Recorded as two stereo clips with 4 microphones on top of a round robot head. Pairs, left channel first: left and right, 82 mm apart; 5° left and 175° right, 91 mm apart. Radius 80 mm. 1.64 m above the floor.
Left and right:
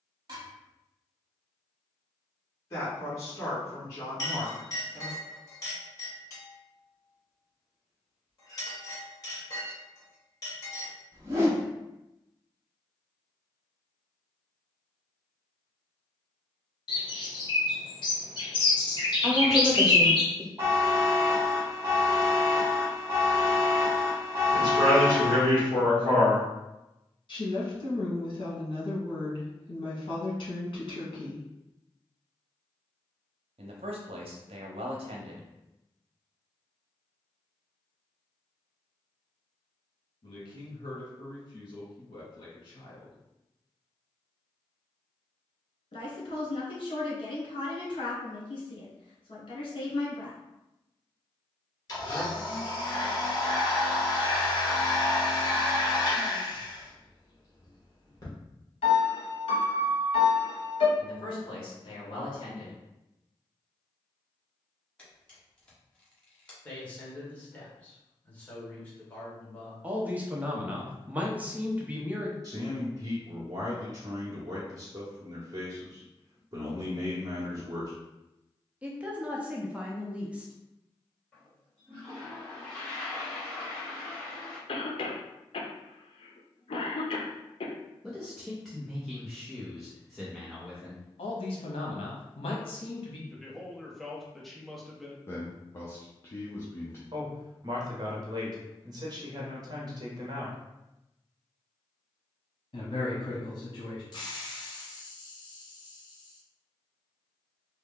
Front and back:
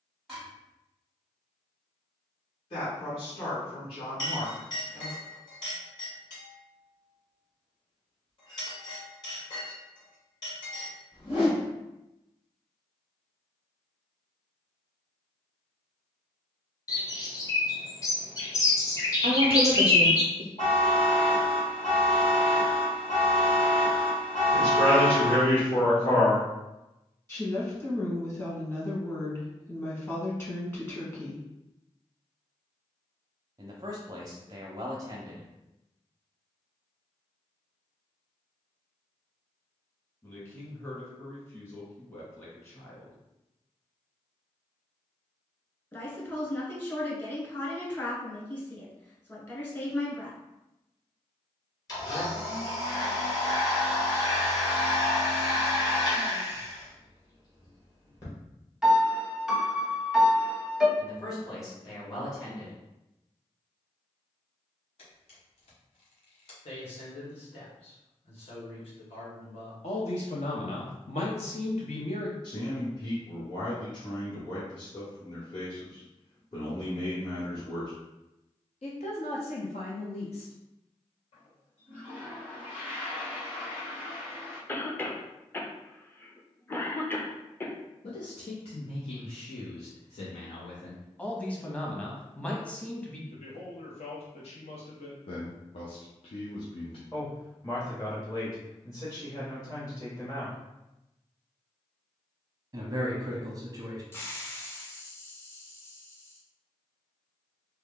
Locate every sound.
0.3 s dishes clattering: 80° right, 1.0 m
2.7 s a man speaking: 35° left, 1.9 m
4.2 s a clink: 45° left, 2.0 m
11.1 s a whoosh: 40° right, 0.9 m
16.9 s a bird: 60° left, 1.1 m
19.2 s a woman speaking: straight behind, 0.6 m
20.6 s a buzzer: 40° right, 1.3 m
24.5 s a man speaking: 35° left, 1.4 m
27.3 s a woman speaking: 65° left, 1.7 m
33.6 s a man speaking: 110° right, 0.6 m
40.2 s a man speaking: 65° left, 1.8 m
45.9 s a woman speaking: 70° left, 1.5 m
51.9 s a blender: 50° left, 1.4 m
58.8 s a piano: 105° left, 0.6 m
61.0 s a man speaking: 55° left, 1.2 m
65.0 s a camera shutter: 15° left, 1.4 m
66.7 s a man speaking: 15° left, 1.7 m
69.8 s a man speaking: 20° right, 0.7 m
72.4 s a man speaking: 45° right, 1.0 m
78.8 s a woman speaking: 20° right, 0.6 m
81.3 s a toilet flushing: 10° left, 1.7 m
84.7 s a cough: 75° left, 0.6 m
88.0 s a man speaking: straight ahead, 0.7 m
91.2 s a man speaking: 85° left, 0.9 m
93.3 s a man speaking: straight ahead, 0.9 m
95.3 s a man speaking: 30° left, 0.6 m
97.1 s a man speaking: 55° right, 0.9 m
102.7 s a man speaking: 140° left, 0.6 m
104.1 s a hiss: 70° left, 0.7 m